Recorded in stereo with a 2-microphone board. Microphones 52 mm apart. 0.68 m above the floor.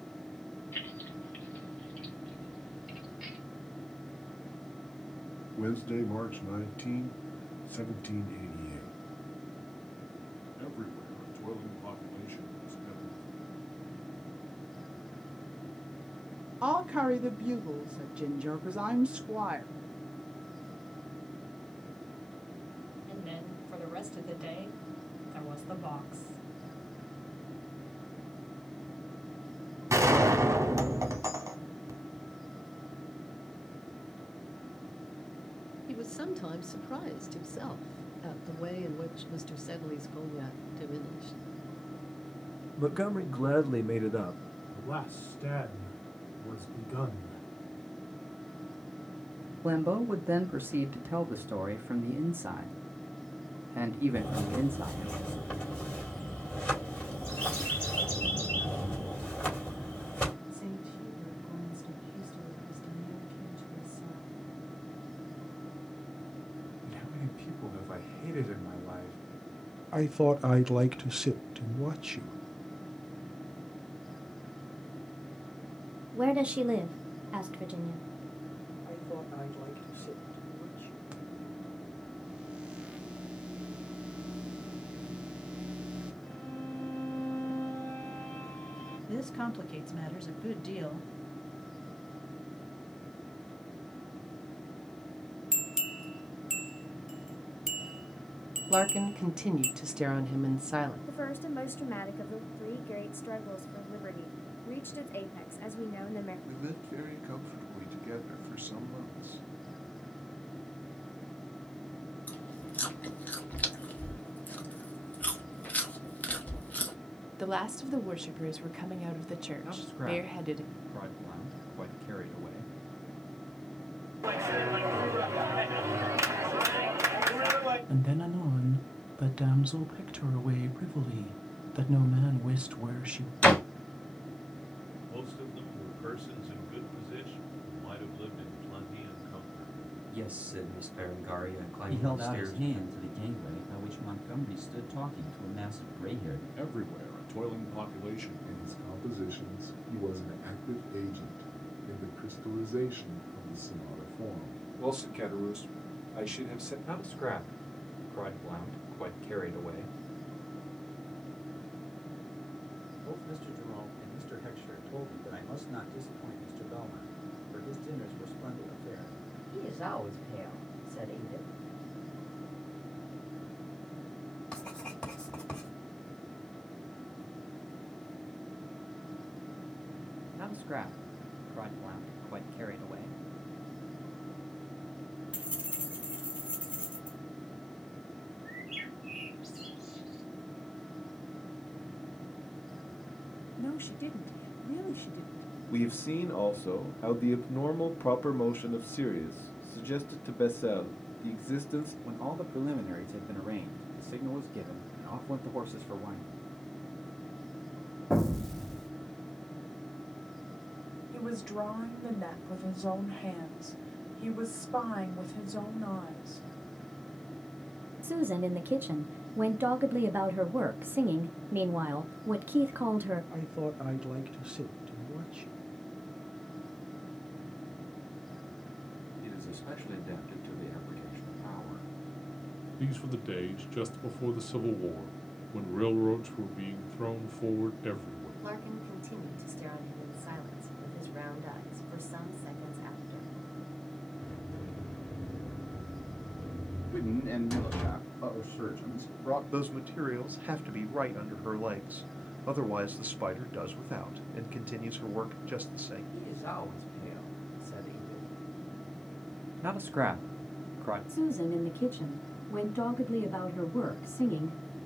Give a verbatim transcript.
Wednesday, March nineteenth, seventeen eighty-eight. Everywhere a dwelling population was evident. I'll carry the bugle, said Ginger, because I'm squire. And then, for the rest of the day, there was the box. He was sometimes surprised himself at the way in which Mister Sedley's cognac diminished. Montgomery gladly made it up. The last stand was begun. Flambeau would then proceed to tell the story from the inside, and even from the inside. Saint Hubert glanced hastily as Daniel came to his side. And how many people have I hated in my life? I thought I'd like to sit and watch you. Where does she live? Asked Virginia. I thought I'd like to sit and watch you. This complicates matters a good deal. Larkin continued to stare on him in silence. The first and most dramatic of the three great struggles for liberty reached its apex, as we know in the American. We lived very comfortably together for some months. The last of the worshippers were coming out of the church, bareheaded, cried Blount, quite carried away. And then anon, the damsel picked her away privily, that no man wist where she was. Most of them were persons in good position who might have lived in plenty and comfort. Yes, said Miss Berengaria, climbing He held the out stairs. his hand to the gangway by which Montgomery stood talking to a mass of gray-haired. Everywhere a toiling population. In his compositions, he was an active agent in the crystallization of the sonata form. Well said, Caderousse. I should have said not a scrap, cried Blount, quite carried away. Both Mister Jerome and Mister Heckscher told me that I must not disappoint Mister Belmont, for his dinners were splendid affairs. He is always pale, said Edith. Not a scrap, cried Blount, quite carried away. No, she didn't. Really, she didn't. We have seen also how the abnormal proper motion of Sirius suggested to Bessel the existence. When all the preliminaries had been arranged, the signal was given, and off went the horses for winding. He was drawing the neck with his own hands. He was spying with his own eyes. Susan, in the kitchen, went doggedly about her work, singing, meanwhile, what Keith called her, I thought I'd like to sit and watch you. It is especially adapted to the application of power. These were the days just before the Civil War, when railroads were being thrown forward everywhere. Larkin continued to stare on him in silence with his round eyes for some seconds after. Whitten and Millichap, other surgeons, brought those materials have to be right under her legs. Otherwise the spider does without, and continues her work just the same. He is always pale, said Edith. Not a scrap, cried Susan in the kitchen, went doggedly about her work, singing,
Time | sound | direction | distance
0.7 | keys jangling | 40° left (ahead or behind) | 2 m
5.6 | a man speaking | 35° left (ahead or behind) | 1.2 m
10.6 | a man speaking | 45° left (ahead or behind) | 2.5 m
16.6 | a woman speaking | 20° right (ahead or behind) | 0.5 m
23.1 | a woman speaking | 10° right (ahead or behind) | 3 m
29.9 | a gunshot | 70° right (ahead or behind) | 1.1 m
35.9 | a woman speaking | 15° left (ahead or behind) | 0.6 m
42.8 | a man speaking | centre (ahead or behind) | 0.7 m
44.7 | a man speaking | 35° left (ahead or behind) | 3 m
49.6 | a man speaking | 40° right (ahead or behind) | 1.0 m
54.1 | a bird | 20° left (ahead or behind) | 3 m
60.5 | a woman speaking | 15° right (ahead or behind) | 2 m
66.9 | a man speaking | 15° right (ahead or behind) | 1.6 m
69.9 | a man speaking | 10° right (ahead or behind) | 0.5 m
76.1 | a woman speaking | 20° right (ahead or behind) | 0.6 m
78.8 | a man speaking | 40° left (ahead or behind) | 1.8 m
81.1 | a microwave | 20° right (ahead or behind) | 1.0 m
86.2 | a violin | 35° left (ahead or behind) | 3 m
89.1 | a woman speaking | 10° left (ahead or behind) | 1.0 m
95.5 | a bell | 10° right (ahead or behind) | 1.0 m
98.7 | a woman speaking | 15° right (ahead or behind) | 0.6 m
101.1 | a woman speaking | 40° left (ahead or behind) | 0.8 m
106.5 | a man speaking | 40° right (ahead or behind) | 0.9 m
112.3 | chewing | 30° left (ahead or behind) | 1.1 m
117.4 | a woman speaking | 10° right (ahead or behind) | 0.6 m
119.6 | a man speaking | 5° right (ahead or behind) | 0.9 m
124.2 | a clap | 65° right (ahead or behind) | 0.9 m
127.9 | a woman speaking | 20° right (ahead or behind) | 0.9 m
133.4 | a door slam | 25° left (ahead or behind) | 2.5 m
135.1 | a man speaking | 5° right (ahead or behind) | 3 m
140.1 | a man speaking | 25° right (ahead or behind) | 1.9 m
141.9 | a man speaking | 10° right (ahead or behind) | 3 m
146.6 | a man speaking | centre (ahead or behind) | 0.7 m
148.4 | a man speaking | 50° right (ahead or behind) | 1.3 m
154.8 | a man speaking | 10° right (ahead or behind) | 2.5 m
156.8 | a man speaking | 20° left (ahead or behind) | 1.6 m
163.1 | a man speaking | 10° right (ahead or behind) | 3 m
169.5 | a woman speaking | 10° left (ahead or behind) | 1.8 m
174.5 | writing | 20° left (ahead or behind) | 3 m
180.4 | a man speaking | 30° right (ahead or behind) | 0.7 m
185.3 | keys jangling | 20° right (ahead or behind) | 1.4 m
188.4 | a bird | centre (ahead or behind) | 1.8 m
193.6 | a woman speaking | 45° left (ahead or behind) | 0.6 m
195.7 | a man speaking | 40° left (ahead or behind) | 0.9 m
202.0 | a man speaking | 45° right (ahead or behind) | 0.6 m
208.1 | an explosion | 5° left (ahead or behind) | 0.9 m
211.1 | a woman speaking | 5° left (ahead or behind) | 3 m
218.0 | a woman speaking | 40° right (ahead or behind) | 0.7 m
223.3 | a man speaking | 20° right (ahead or behind) | 0.5 m
229.2 | a man speaking | 35° left (ahead or behind) | 2.5 m
232.8 | a man speaking | 10° left (ahead or behind) | 0.9 m
238.4 | a woman speaking | 50° right (ahead or behind) | 1.6 m
244.2 | a sliding door | 5° left (ahead or behind) | 1.9 m
246.9 | a man speaking | 45° left (ahead or behind) | 2 m
249.5 | a man speaking | 30° right (ahead or behind) | 0.7 m
256.1 | a woman speaking | 50° left (ahead or behind) | 1.7 m
259.6 | a man speaking | 40° right (ahead or behind) | 0.9 m
261.1 | a woman speaking | 45° left (ahead or behind) | 2 m